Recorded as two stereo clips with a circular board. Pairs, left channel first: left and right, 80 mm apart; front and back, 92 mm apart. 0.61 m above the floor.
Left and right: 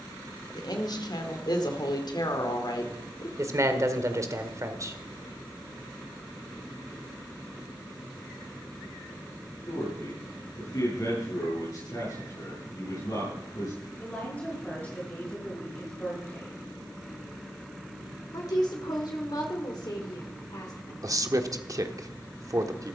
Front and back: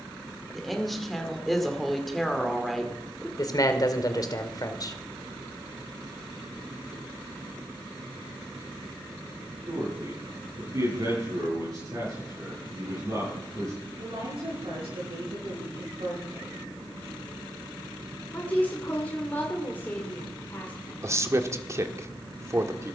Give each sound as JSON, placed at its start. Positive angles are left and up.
{"t": 0.5, "sound": "a woman speaking", "azimuth_deg": 90, "distance_m": 2.0}
{"t": 3.4, "sound": "a man speaking", "azimuth_deg": -40, "distance_m": 1.9}
{"t": 9.7, "sound": "a man speaking", "azimuth_deg": 140, "distance_m": 8.5}
{"t": 14.0, "sound": "a woman speaking", "azimuth_deg": 165, "distance_m": 8.0}
{"t": 18.3, "sound": "a woman speaking", "azimuth_deg": 70, "distance_m": 2.5}
{"t": 21.0, "sound": "a man speaking", "azimuth_deg": -125, "distance_m": 1.2}